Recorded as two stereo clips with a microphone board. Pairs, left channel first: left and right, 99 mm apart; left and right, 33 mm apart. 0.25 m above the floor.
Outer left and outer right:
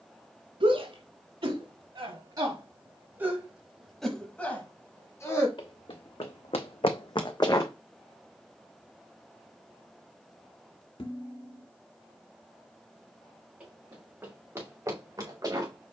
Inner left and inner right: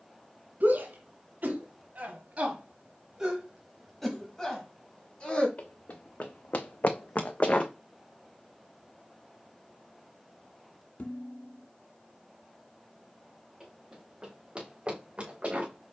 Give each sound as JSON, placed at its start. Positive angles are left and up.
{"t": 0.6, "sound": "a shout", "side_deg": -65, "distance_m": 1.9}
{"t": 5.6, "sound": "running footsteps", "side_deg": 60, "distance_m": 1.0}
{"t": 11.0, "sound": "dishes clattering", "side_deg": 60, "distance_m": 1.7}
{"t": 13.6, "sound": "running footsteps", "side_deg": -15, "distance_m": 3.0}